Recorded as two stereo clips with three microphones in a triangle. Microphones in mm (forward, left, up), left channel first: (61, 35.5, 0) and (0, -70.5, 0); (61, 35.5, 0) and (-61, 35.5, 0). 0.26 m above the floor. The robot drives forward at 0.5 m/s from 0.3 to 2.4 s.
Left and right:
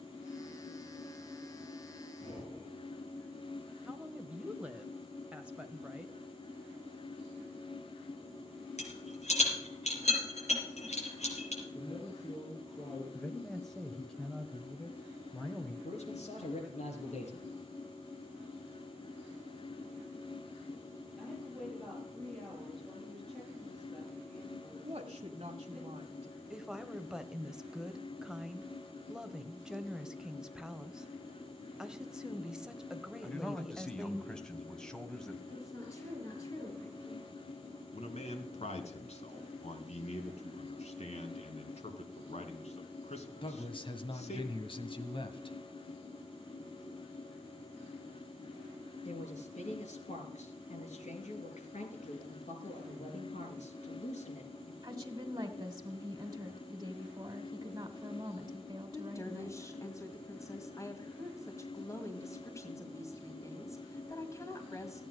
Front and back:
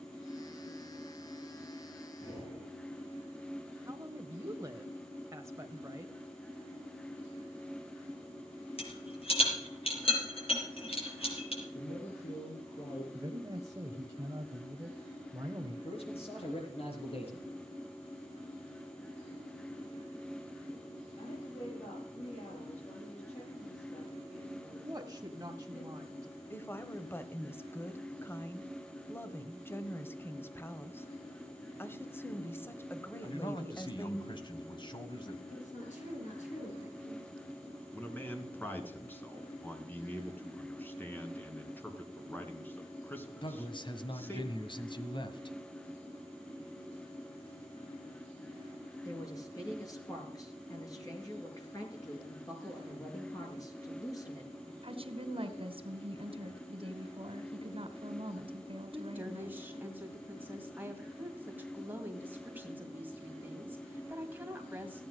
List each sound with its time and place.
2.2 s breathing: 25° left, 4.5 m
3.9 s a woman speaking: 175° left, 1.0 m
8.8 s a rattle: 40° left, 5.5 m
11.7 s a man speaking: 5° right, 4 m
13.1 s a man speaking: 140° left, 1.0 m
15.8 s a man speaking: 35° left, 5.5 m
21.2 s a woman speaking: 30° right, 8.5 m
24.8 s a woman speaking: 125° right, 1.2 m
26.5 s a woman speaking: 40° right, 1.0 m
33.2 s a man speaking: 20° right, 1.7 m
35.5 s a woman speaking: 5° right, 6 m
37.9 s a man speaking: 75° left, 2.5 m
43.4 s a man speaking: 35° left, 1.6 m
49.0 s a woman speaking: 60° left, 3.5 m
54.8 s a woman speaking: 170° right, 1.9 m
58.9 s a woman speaking: 110° left, 2 m